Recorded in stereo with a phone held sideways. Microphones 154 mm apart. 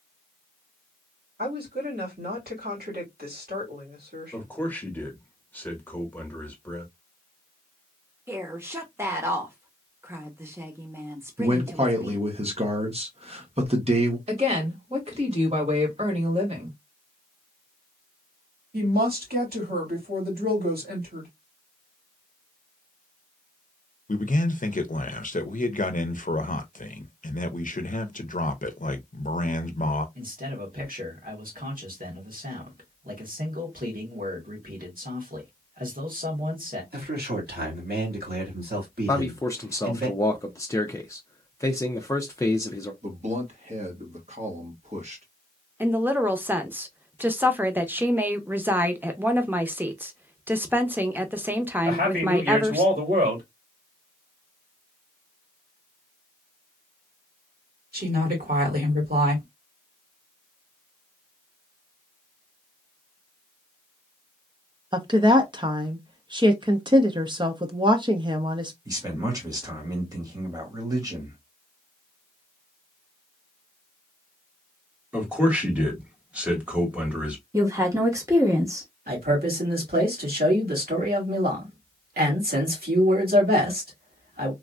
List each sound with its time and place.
1.4 s a woman speaking: 70° right (ahead or behind), 2 m
4.3 s a man speaking: 10° left (ahead or behind), 1.3 m
8.3 s a woman speaking: 15° right (ahead or behind), 0.9 m
11.4 s a man speaking: 40° right (ahead or behind), 1.0 m
14.3 s a woman speaking: 40° right (ahead or behind), 1.8 m
18.7 s a woman speaking: 70° right (ahead or behind), 2 m
24.1 s a man speaking: 55° left (ahead or behind), 0.6 m
30.1 s a man speaking: 60° right (ahead or behind), 1.7 m
36.9 s a man speaking: 75° right (ahead or behind), 2 m
39.1 s a man speaking: 20° left (ahead or behind), 0.5 m
43.0 s a man speaking: 45° right (ahead or behind), 1.2 m
45.8 s a woman speaking: 10° right (ahead or behind), 0.6 m
51.9 s a man speaking: 65° right (ahead or behind), 2 m
57.9 s a woman speaking: 70° right (ahead or behind), 2 m
64.9 s a woman speaking: 30° right (ahead or behind), 0.7 m
68.8 s a man speaking: 20° right (ahead or behind), 1.5 m
75.1 s a man speaking: 10° right (ahead or behind), 1.4 m
77.5 s a woman speaking: 20° right (ahead or behind), 1.2 m
79.1 s a man speaking: 70° right (ahead or behind), 1.9 m